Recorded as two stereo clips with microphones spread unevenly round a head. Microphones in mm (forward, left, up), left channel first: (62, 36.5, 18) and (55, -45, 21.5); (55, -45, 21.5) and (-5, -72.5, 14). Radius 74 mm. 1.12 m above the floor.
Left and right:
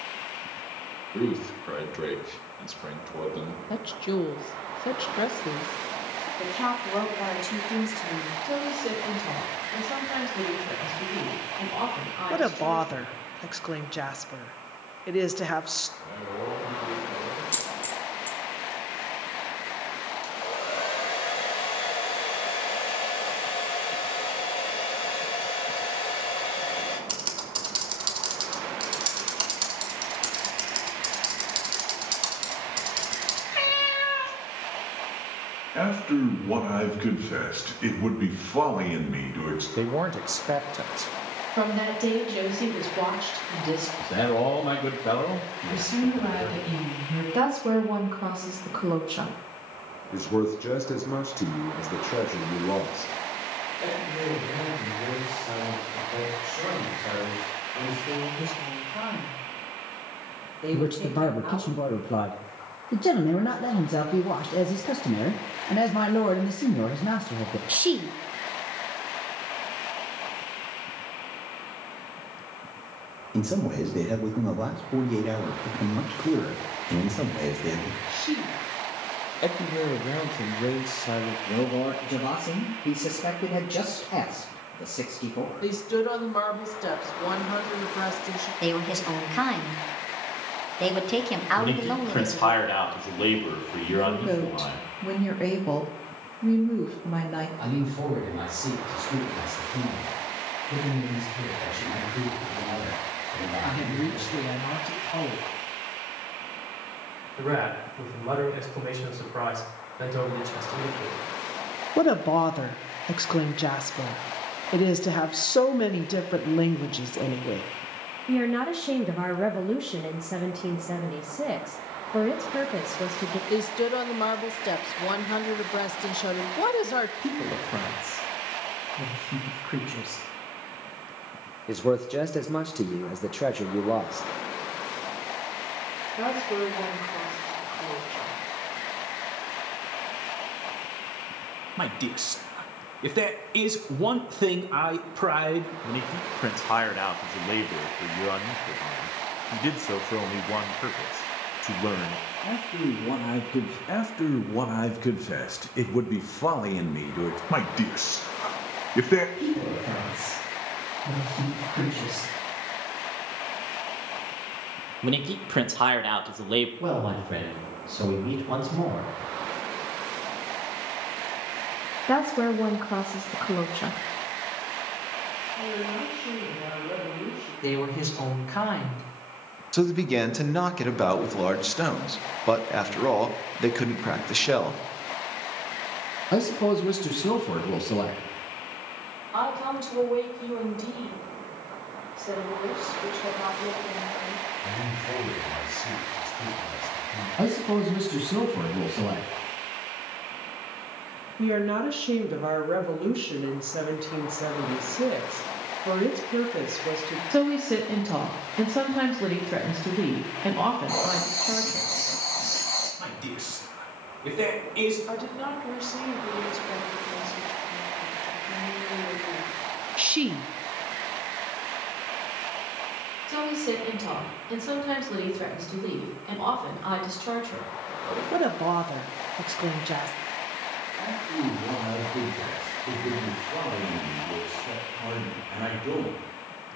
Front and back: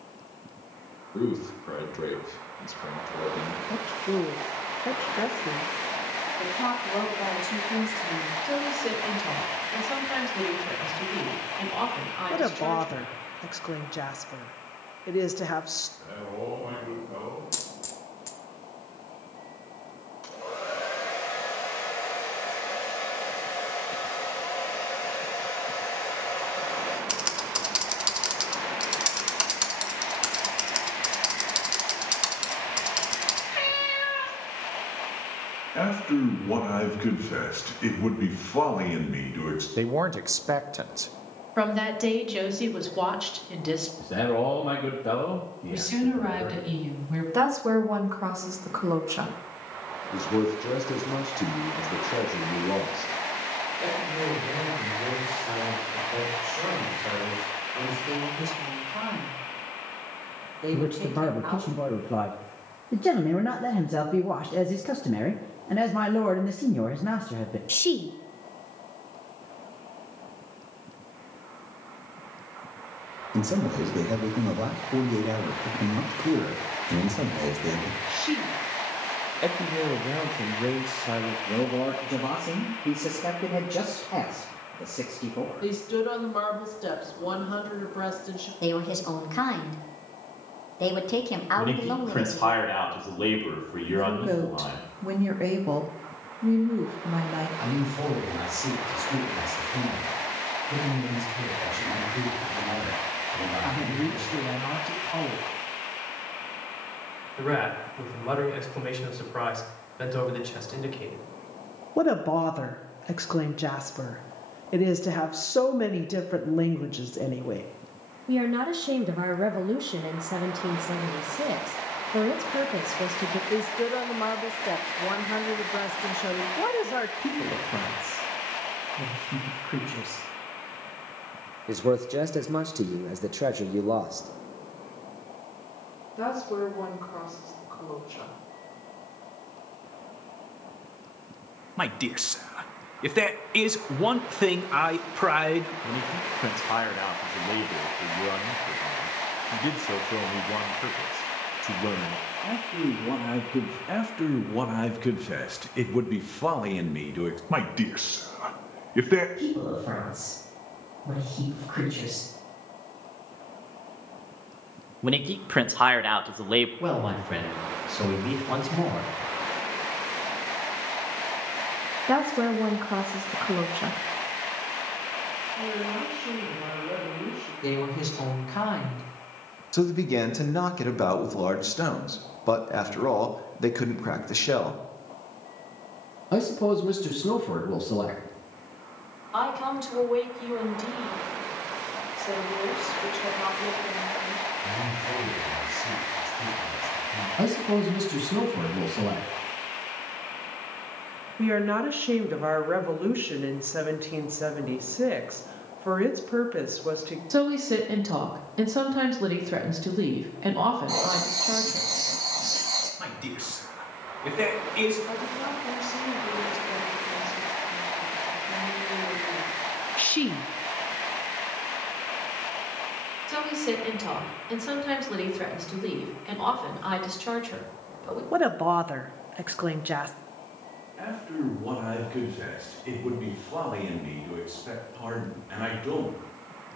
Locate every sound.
1.1 s a man speaking: 10° left, 2 m; by 3.6 s 25° right, 2.5 m
3.7 s a woman speaking: 90° left, 0.7 m
6.4 s a woman speaking: straight ahead, 1.9 m
8.4 s a woman speaking: 70° right, 4 m
12.3 s a woman speaking: straight ahead, 0.8 m
16.0 s a man speaking: 115° right, 4.5 m
17.5 s a dropped coin: 20° left, 0.7 m
20.2 s a hair dryer: 90° left, 1.7 m
27.1 s typing on a keyboard: 80° right, 1.1 m
33.5 s a cat meowing: 40° left, 1.3 m
35.8 s a man speaking: 25° right, 3 m
39.8 s a man speaking: 145° right, 0.6 m
41.6 s a woman speaking: 75° right, 2 m
44.0 s a man speaking: 60° left, 1.8 m
45.7 s a woman speaking: 80° right, 7 m
47.3 s a woman speaking: 125° right, 1.5 m
50.1 s a man speaking: 40° left, 1.1 m
53.8 s a man speaking: 110° right, 4 m
58.1 s a woman speaking: 130° right, 2.5 m
60.7 s a man speaking: 100° left, 0.7 m
67.7 s a woman speaking: 25° right, 0.8 m
73.3 s a man speaking: straight behind, 1.2 m
78.1 s a woman speaking: 80° right, 2 m
79.4 s a man speaking: 125° left, 0.9 m
81.5 s a man speaking: 85° left, 1.2 m
85.6 s a woman speaking: 45° left, 1.9 m
88.6 s a woman speaking: 5° right, 1.8 m
91.6 s a man speaking: 70° left, 2 m
93.9 s a woman speaking: 160° left, 1.1 m
97.6 s a man speaking: 125° right, 6 m
103.6 s a man speaking: 105° left, 1.6 m
107.4 s a man speaking: 55° right, 4 m
112.0 s a woman speaking: 80° left, 0.6 m
118.3 s a woman speaking: straight behind, 0.8 m
123.5 s a woman speaking: 90° left, 0.5 m
127.2 s a woman speaking: 25° right, 1.2 m
131.7 s a man speaking: 170° left, 0.5 m
136.2 s a woman speaking: 20° left, 3.5 m
141.8 s a man speaking: 85° right, 0.9 m
145.8 s a man speaking: 45° left, 0.6 m
152.4 s a man speaking: 85° left, 1.0 m
153.9 s a man speaking: 120° left, 0.8 m
157.5 s a man speaking: 140° left, 0.8 m
159.4 s a woman speaking: 140° right, 5 m
165.0 s a man speaking: 90° right, 0.9 m
166.8 s a man speaking: 75° right, 2.5 m
172.1 s a woman speaking: 150° left, 0.8 m
175.6 s a woman speaking: 125° right, 4.5 m
177.6 s a woman speaking: 30° left, 3 m
179.7 s a man speaking: straight ahead, 1.2 m
186.3 s a man speaking: 55° left, 1.4 m
189.3 s a woman speaking: 75° right, 5.5 m
194.6 s a man speaking: 5° left, 5 m
197.4 s a man speaking: 170° right, 2 m
201.4 s a woman speaking: 100° right, 1.5 m
207.3 s a woman speaking: 170° right, 1.2 m
210.9 s writing: 160° left, 0.6 m
213.0 s a man speaking: 90° right, 5.5 m
215.1 s a woman speaking: straight ahead, 4.5 m
220.0 s a woman speaking: 30° right, 0.6 m
223.3 s a woman speaking: 75° right, 4 m
228.3 s a woman speaking: 100° right, 0.8 m
231.0 s a man speaking: 95° right, 3.5 m